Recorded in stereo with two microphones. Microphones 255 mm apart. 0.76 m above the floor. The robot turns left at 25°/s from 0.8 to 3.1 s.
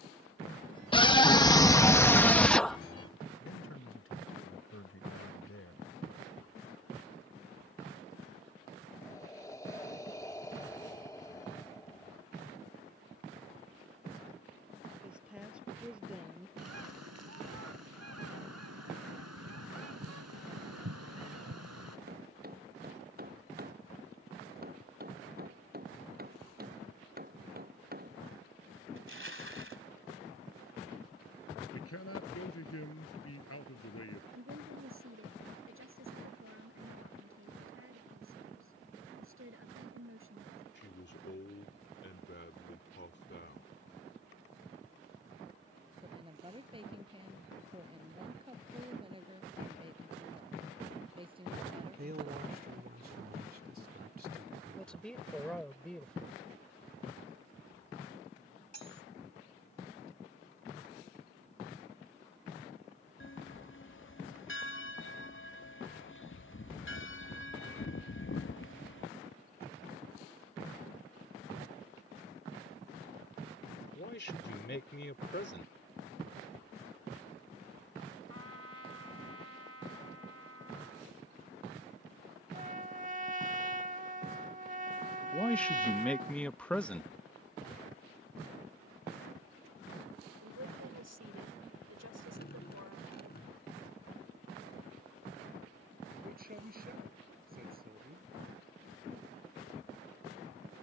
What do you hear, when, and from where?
0.9 s a scream: 20° left (ahead or behind); by 2.8 s centre (ahead or behind)
3.4 s a man speaking: 60° left (ahead or behind)
9.0 s breathing: 15° left (ahead or behind)
15.0 s a woman speaking: 5° right (ahead or behind)
16.6 s a bird: 80° right
22.1 s a thud: 35° right (ahead or behind)
29.0 s crushing: 50° right (ahead or behind)
31.7 s a man speaking: 65° left (ahead or behind)
34.3 s a woman speaking: 55° right (ahead or behind)
40.8 s a man speaking: 45° left (ahead or behind)
46.0 s a woman speaking: 20° right (ahead or behind)
52.0 s a man speaking: 35° right (ahead or behind)
54.8 s a man speaking: 5° left (ahead or behind)
58.7 s cutlery clinking: 80° right
63.2 s a bell: 50° left (ahead or behind)
74.0 s a man speaking: 45° left (ahead or behind)
78.3 s a trumpet: 65° right (ahead or behind)
82.5 s a trumpet: 30° right (ahead or behind)
85.3 s a man speaking: 5° left (ahead or behind)
90.4 s a woman speaking: 80° right
92.3 s dripping: 40° left (ahead or behind)
96.2 s a man speaking: 35° right (ahead or behind)